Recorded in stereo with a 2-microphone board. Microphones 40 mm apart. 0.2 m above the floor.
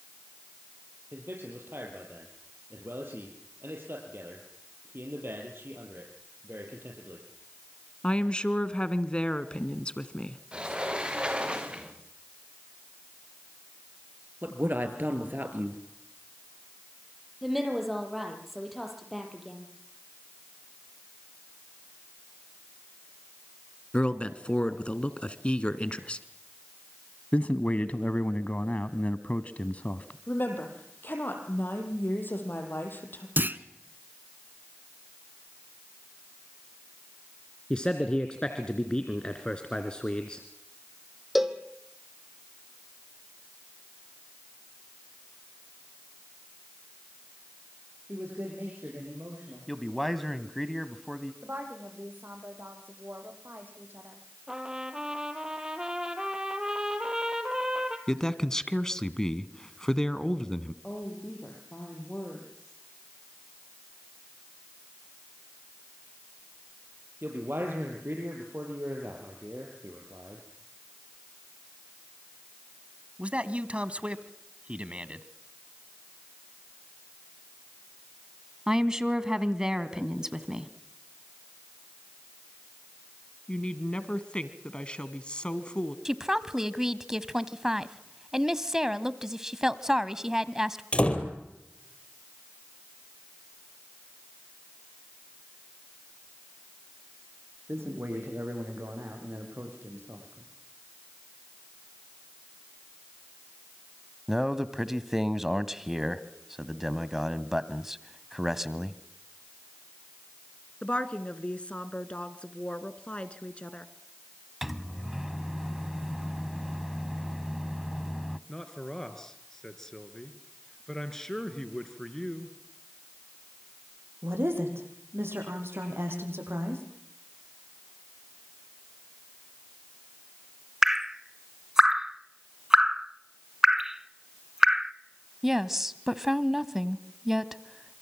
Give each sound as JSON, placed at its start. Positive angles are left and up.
{"t": 1.1, "sound": "a man speaking", "side_deg": -75, "distance_m": 5.5}
{"t": 8.0, "sound": "a woman speaking", "side_deg": 30, "distance_m": 1.6}
{"t": 10.5, "sound": "a sliding door", "side_deg": -30, "distance_m": 5.5}
{"t": 14.4, "sound": "a man speaking", "side_deg": -50, "distance_m": 4.5}
{"t": 17.4, "sound": "a woman speaking", "side_deg": -5, "distance_m": 7.0}
{"t": 23.9, "sound": "a man speaking", "side_deg": 25, "distance_m": 1.8}
{"t": 27.3, "sound": "a man speaking", "side_deg": 35, "distance_m": 1.1}
{"t": 30.3, "sound": "a woman speaking", "side_deg": 50, "distance_m": 7.0}
{"t": 33.4, "sound": "a clunk", "side_deg": -60, "distance_m": 1.1}
{"t": 37.7, "sound": "a man speaking", "side_deg": 20, "distance_m": 2.0}
{"t": 41.4, "sound": "a cowbell", "side_deg": 0, "distance_m": 2.0}
{"t": 48.1, "sound": "a man speaking", "side_deg": -70, "distance_m": 8.5}
{"t": 49.7, "sound": "a man speaking", "side_deg": 0, "distance_m": 1.5}
{"t": 51.4, "sound": "a woman speaking", "side_deg": -65, "distance_m": 7.5}
{"t": 54.5, "sound": "a trumpet", "side_deg": -15, "distance_m": 3.0}
{"t": 58.1, "sound": "a man speaking", "side_deg": 10, "distance_m": 1.7}
{"t": 60.8, "sound": "a woman speaking", "side_deg": 25, "distance_m": 7.5}
{"t": 67.2, "sound": "a man speaking", "side_deg": -70, "distance_m": 5.0}
{"t": 73.2, "sound": "a man speaking", "side_deg": -35, "distance_m": 1.5}
{"t": 78.7, "sound": "a woman speaking", "side_deg": -15, "distance_m": 1.7}
{"t": 83.5, "sound": "a woman speaking", "side_deg": 30, "distance_m": 1.9}
{"t": 86.0, "sound": "a woman speaking", "side_deg": -15, "distance_m": 1.0}
{"t": 90.9, "sound": "a door slam", "side_deg": 35, "distance_m": 4.0}
{"t": 97.7, "sound": "a man speaking", "side_deg": -85, "distance_m": 8.0}
{"t": 104.3, "sound": "a man speaking", "side_deg": -10, "distance_m": 1.2}
{"t": 110.8, "sound": "a woman speaking", "side_deg": 25, "distance_m": 2.0}
{"t": 114.6, "sound": "a microwave", "side_deg": -5, "distance_m": 0.9}
{"t": 118.5, "sound": "a man speaking", "side_deg": 15, "distance_m": 3.5}
{"t": 124.2, "sound": "a woman speaking", "side_deg": -80, "distance_m": 8.0}
{"t": 130.8, "sound": "dripping", "side_deg": -10, "distance_m": 0.6}
{"t": 135.4, "sound": "a woman speaking", "side_deg": -10, "distance_m": 1.0}